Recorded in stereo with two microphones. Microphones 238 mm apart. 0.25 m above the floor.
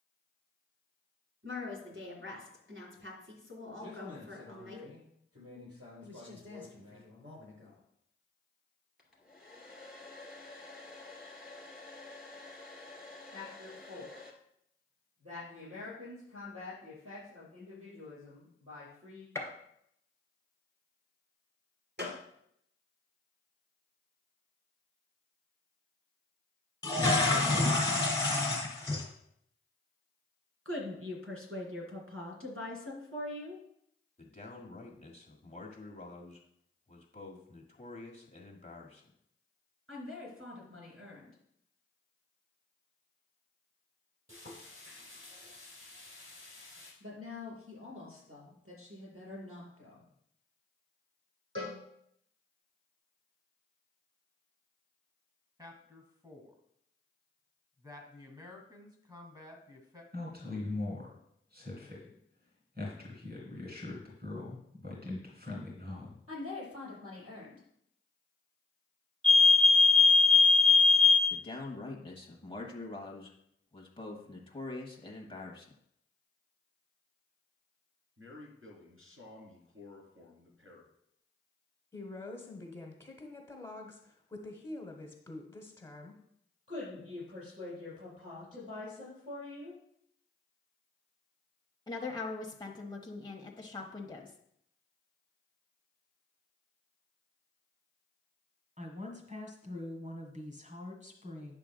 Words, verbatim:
Tomorrow is the day of rest, announced Patsy, so we'll all go Gentlemen, for said a night. Henri, commanding I silence was by his just voice asking and for you manner. a moment ago. Chapter four. That the Americans combat the effects of individualism by free Couldn't you persuade your papa to buy some for you? The downrightness of Marjorie Rose was both notorious and embarrassing. I'm very fond of money earned. But now he almost thought that she had better not go. Chapter four. That the Americans combat the effect I'll tell you more, said Faye, after he had reassured the girl by dint of friendly nod. I'm very fond of money earned. The downrightness of Marjorie Rose was both notorious and embarrassing. Mary Billings saw me chloroform the parrot. He rose and began kicking at the logs with the heel of his boot this time. Couldn't you persuade your papa to buy some for you? Another hour was spent in looking in at the shop windows. I once passed through one of these hard springs.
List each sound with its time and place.
1.4 s a woman speaking: 60° right (ahead or behind), 3 m
3.8 s a man speaking: 80° right, 5 m
6.0 s a man speaking: 55° right (ahead or behind), 4 m
9.0 s a hair dryer: 5° right (ahead or behind), 2 m
13.3 s a man speaking: 70° right (ahead or behind), 6 m
19.4 s a gunshot: 10° left (ahead or behind), 1.7 m
22.0 s a gunshot: 50° right (ahead or behind), 1.7 m
26.8 s a toilet flushing: 15° left (ahead or behind), 2 m
30.6 s a woman speaking: 70° right (ahead or behind), 2.5 m
34.2 s a man speaking: 30° left (ahead or behind), 1.6 m
39.9 s a woman speaking: 65° right (ahead or behind), 4 m
44.3 s frying: 60° right (ahead or behind), 4 m
47.0 s a woman speaking: 65° right (ahead or behind), 5 m
51.5 s a cowbell: 55° right (ahead or behind), 5 m
55.6 s a man speaking: 20° right (ahead or behind), 1.9 m
60.1 s a man speaking: 45° right (ahead or behind), 3 m
66.3 s a woman speaking: 80° right, 5.5 m
69.2 s a fire alarm: 60° right (ahead or behind), 5 m
71.3 s a man speaking: 25° left (ahead or behind), 1.2 m
78.2 s a man speaking: 65° right (ahead or behind), 3 m
81.9 s a woman speaking: 10° left (ahead or behind), 1.2 m
86.7 s a woman speaking: 75° right (ahead or behind), 6.5 m
91.9 s a woman speaking: 20° left (ahead or behind), 1.0 m
98.8 s a woman speaking: 35° right (ahead or behind), 1.8 m